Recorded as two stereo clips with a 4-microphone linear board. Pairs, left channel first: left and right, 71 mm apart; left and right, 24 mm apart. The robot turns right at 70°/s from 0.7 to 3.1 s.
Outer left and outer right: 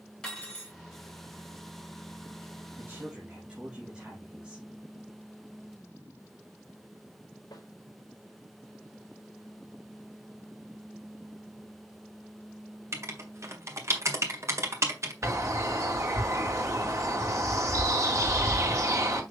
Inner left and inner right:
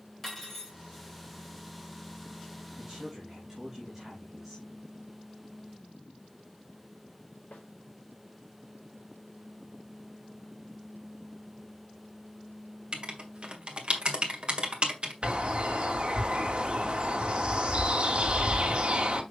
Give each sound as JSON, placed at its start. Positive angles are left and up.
{"t": 0.2, "sound": "cutlery clinking", "side_deg": 10, "distance_m": 5.0}
{"t": 2.8, "sound": "a woman speaking", "side_deg": -35, "distance_m": 3.0}
{"t": 7.5, "sound": "a snare drum", "side_deg": 70, "distance_m": 3.5}
{"t": 12.9, "sound": "writing", "side_deg": -45, "distance_m": 2.0}
{"t": 15.2, "sound": "a bird", "side_deg": -45, "distance_m": 2.0}